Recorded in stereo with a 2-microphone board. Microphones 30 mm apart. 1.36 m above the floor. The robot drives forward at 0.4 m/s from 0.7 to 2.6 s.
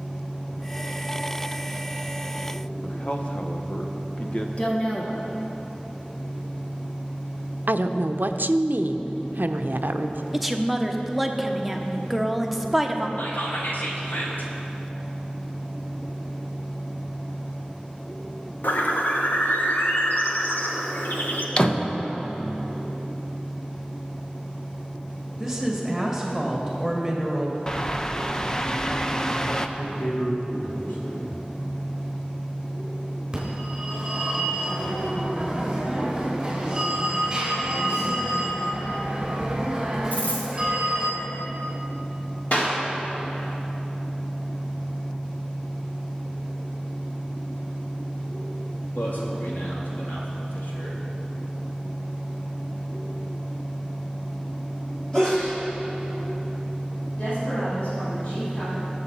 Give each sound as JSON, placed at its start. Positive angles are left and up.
{"t": 2.8, "sound": "a man speaking", "side_deg": 45, "distance_m": 1.1}
{"t": 4.6, "sound": "a woman speaking", "side_deg": 40, "distance_m": 1.7}
{"t": 7.7, "sound": "a woman speaking", "side_deg": -80, "distance_m": 0.6}
{"t": 10.3, "sound": "a woman speaking", "side_deg": -5, "distance_m": 1.0}
{"t": 13.2, "sound": "whispering", "side_deg": 65, "distance_m": 1.2}
{"t": 18.6, "sound": "a bird", "side_deg": 80, "distance_m": 1.3}
{"t": 21.6, "sound": "a door slam", "side_deg": 30, "distance_m": 0.9}
{"t": 25.4, "sound": "a woman speaking", "side_deg": 0, "distance_m": 1.8}
{"t": 27.7, "sound": "a bird", "side_deg": 20, "distance_m": 0.5}
{"t": 29.8, "sound": "a man speaking", "side_deg": 75, "distance_m": 4.5}
{"t": 33.3, "sound": "a phone ringing", "side_deg": -25, "distance_m": 3.5}
{"t": 40.1, "sound": "a dropped coin", "side_deg": 70, "distance_m": 4.0}
{"t": 42.5, "sound": "a clap", "side_deg": 50, "distance_m": 3.5}
{"t": 48.9, "sound": "a man speaking", "side_deg": 75, "distance_m": 3.0}
{"t": 55.1, "sound": "a sneeze", "side_deg": 25, "distance_m": 4.0}
{"t": 57.1, "sound": "a woman speaking", "side_deg": 45, "distance_m": 4.0}